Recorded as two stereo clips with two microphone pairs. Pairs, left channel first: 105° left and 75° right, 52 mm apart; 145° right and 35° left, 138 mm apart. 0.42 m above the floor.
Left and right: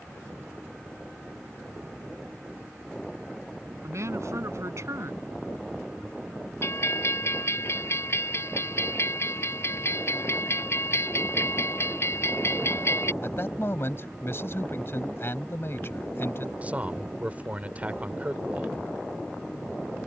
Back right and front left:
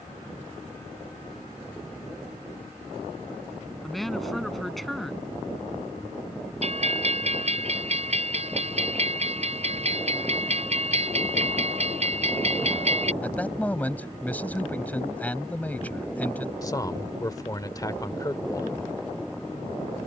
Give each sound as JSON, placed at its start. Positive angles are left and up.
{"t": 3.8, "sound": "a woman speaking", "azimuth_deg": -55}
{"t": 6.6, "sound": "a bell", "azimuth_deg": 75}
{"t": 13.2, "sound": "a man speaking", "azimuth_deg": 140}
{"t": 16.6, "sound": "a man speaking", "azimuth_deg": -105}